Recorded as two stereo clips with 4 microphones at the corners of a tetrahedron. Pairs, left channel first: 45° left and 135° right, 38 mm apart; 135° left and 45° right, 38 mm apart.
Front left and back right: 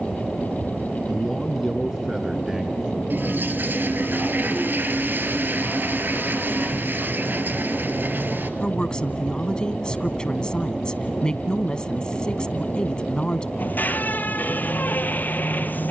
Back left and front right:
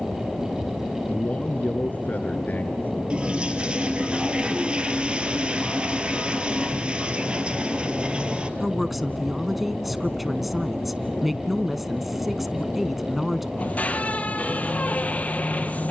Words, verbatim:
Long yellow feather dangling. Her works on theology, scripture, and science make no less than six or eight large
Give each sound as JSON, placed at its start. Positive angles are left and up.
{"t": 1.1, "sound": "a man speaking", "azimuth_deg": 145, "distance_m": 1.9}
{"t": 3.1, "sound": "a toilet flushing", "azimuth_deg": -110, "distance_m": 2.5}
{"t": 8.6, "sound": "a woman speaking", "azimuth_deg": 35, "distance_m": 1.0}
{"t": 13.6, "sound": "a squeak", "azimuth_deg": 80, "distance_m": 1.8}